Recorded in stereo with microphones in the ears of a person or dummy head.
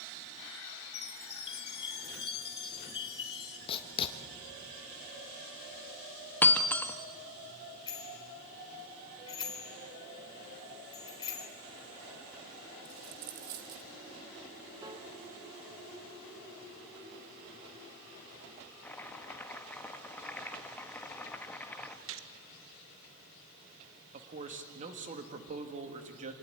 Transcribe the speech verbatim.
Of course, no sort of proposal or suggestion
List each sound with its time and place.
0.9 s a chime: 20° left (ahead or behind), 0.8 m
3.7 s writing: 30° left (ahead or behind), 1.5 m
6.4 s breaking glass: 10° left (ahead or behind), 0.6 m
7.9 s a bicycle bell: 25° left (ahead or behind), 3.5 m
12.8 s a dropped coin: 50° right (ahead or behind), 2.5 m
14.8 s a piano: 15° right (ahead or behind), 1.6 m
18.8 s chopping: 10° left (ahead or behind), 1.1 m
22.1 s a gunshot: 65° right (ahead or behind), 1.4 m
24.1 s a man speaking: 40° right (ahead or behind), 1.9 m